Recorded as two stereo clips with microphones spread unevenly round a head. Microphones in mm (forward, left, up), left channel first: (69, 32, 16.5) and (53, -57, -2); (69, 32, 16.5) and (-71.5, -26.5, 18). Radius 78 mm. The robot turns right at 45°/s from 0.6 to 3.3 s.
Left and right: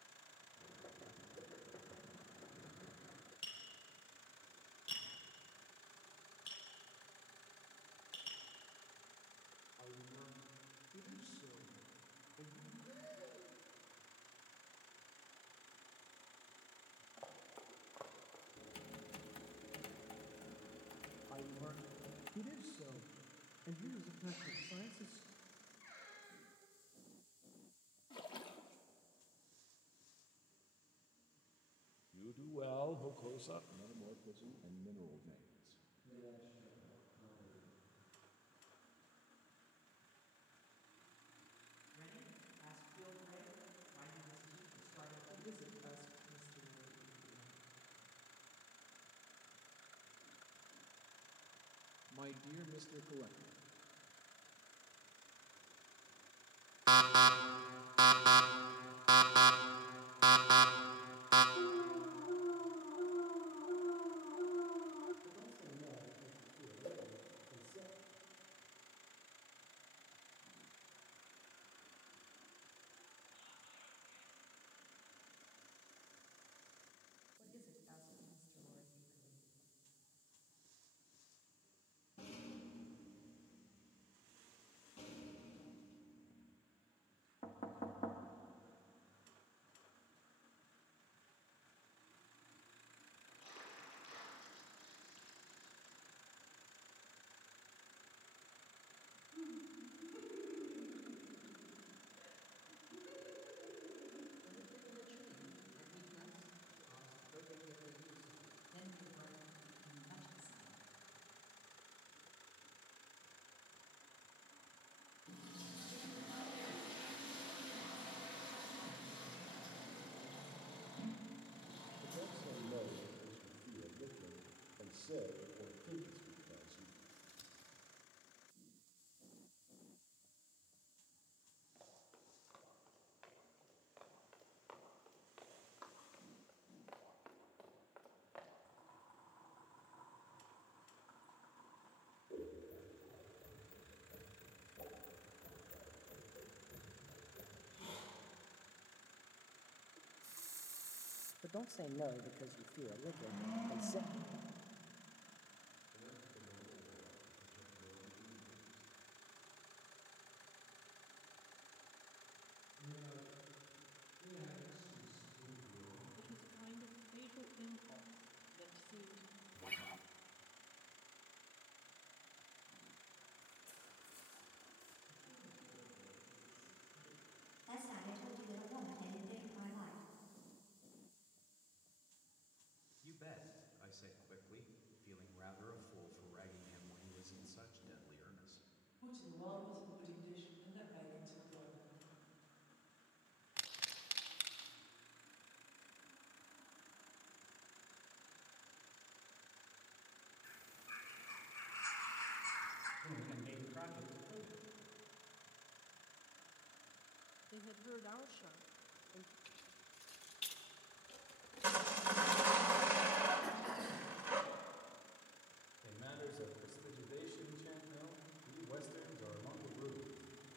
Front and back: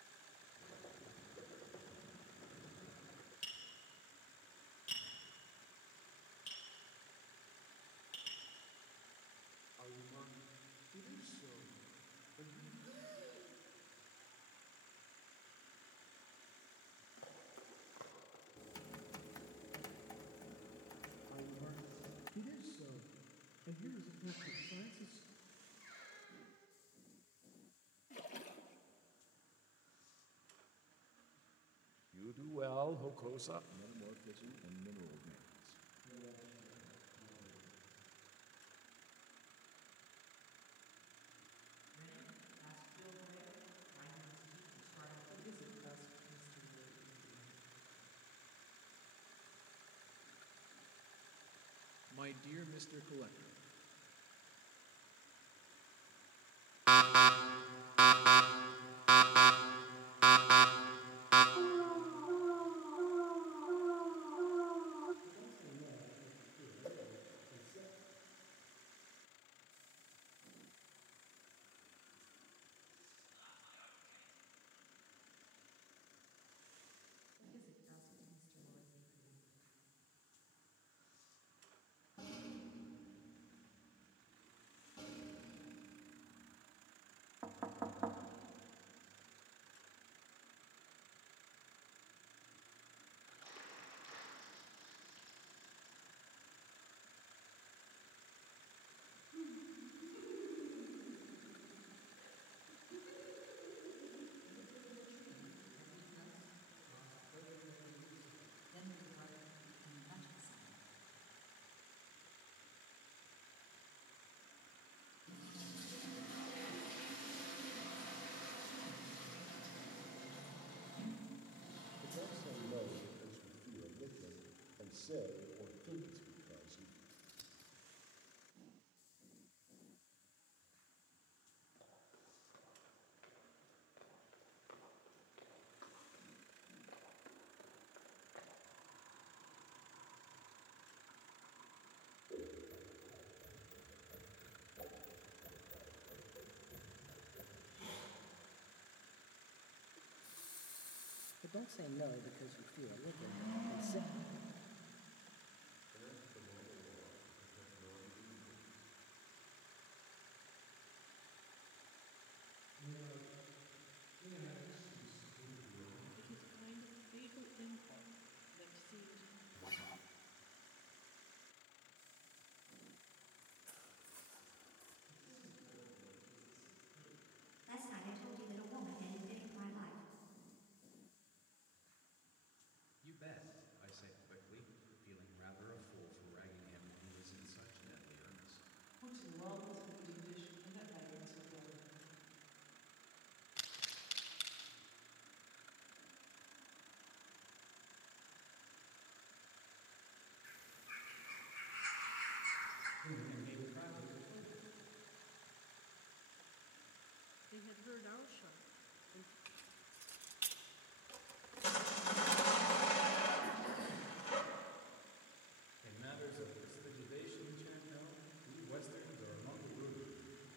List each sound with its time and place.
1.4 s a whoosh: 75° right, 3 m; by 1.5 s 70° right, 3 m
3.4 s tapping: 65° left, 4.5 m
9.8 s a man speaking: 85° left, 3 m
12.8 s breathing: 155° left, 1.4 m
17.2 s running footsteps: 20° left, 5 m; by 18.5 s 10° left, 4 m
18.6 s typing on a keyboard: 90° left, 0.7 m
21.3 s a man speaking: 10° left, 1.3 m
24.2 s a squeak: 20° left, 5.5 m
28.1 s a splash: 60° left, 0.9 m
32.1 s a man speaking: 135° left, 0.6 m
33.7 s a man speaking: 140° right, 0.8 m
36.0 s a man speaking: 95° left, 7.5 m
41.9 s a man speaking: 35° left, 9 m
45.3 s a woman speaking: 60° left, 3 m
52.1 s a man speaking: 145° right, 0.9 m
56.9 s an alarm: 75° right, 1.3 m
61.5 s an alarm: 110° left, 0.7 m
65.2 s a man speaking: 30° right, 3.5 m
66.8 s a whoosh: 90° left, 3 m
73.3 s whispering: 90° left, 4 m
77.4 s a woman speaking: 20° left, 6 m
82.2 s a rattle: 90° left, 2 m
87.4 s knocking: 125° left, 1.4 m
93.3 s crumpling: 85° left, 8 m
99.3 s laughter: 25° left, 7.5 m
104.4 s a man speaking: straight ahead, 9 m
108.7 s a woman speaking: 75° left, 5.5 m
115.3 s a toilet flushing: 60° left, 6 m
122.0 s a man speaking: 95° right, 2 m
127.1 s scissors: 100° left, 2.5 m
131.8 s running footsteps: 10° right, 8.5 m; by 138.5 s straight ahead, 4 m
138.6 s boiling: 35° left, 4.5 m
142.3 s scissors: 80° left, 3 m
147.5 s a hiss: 75° left, 5 m
150.0 s a running tap: 40° right, 1.0 m
151.4 s a man speaking: 15° left, 0.8 m
153.0 s a blender: 25° left, 8.5 m
155.9 s a man speaking: 95° left, 4.5 m
162.8 s a man speaking: 85° left, 9.5 m
166.2 s a woman speaking: 55° left, 2 m
169.6 s a guitar: 5° left, 0.7 m
173.4 s footsteps: 110° left, 4 m; by 175.0 s 100° left, 3 m
175.1 s a man speaking: 95° left, 8.5 m
177.7 s a woman speaking: 55° left, 6 m
183.0 s a man speaking: 25° left, 3.5 m
189.0 s a woman speaking: 75° left, 9 m
193.6 s a pop: 25° right, 3 m
200.4 s a bird: 25° left, 3.5 m
203.0 s a man speaking: 10° right, 5.5 m
207.5 s a woman speaking: 35° left, 0.9 m
209.4 s keys jangling: 125° left, 1.1 m
211.6 s sawing: 30° right, 2.5 m
213.4 s throat clearing: 10° right, 2.5 m
215.8 s a man speaking: 40° left, 4 m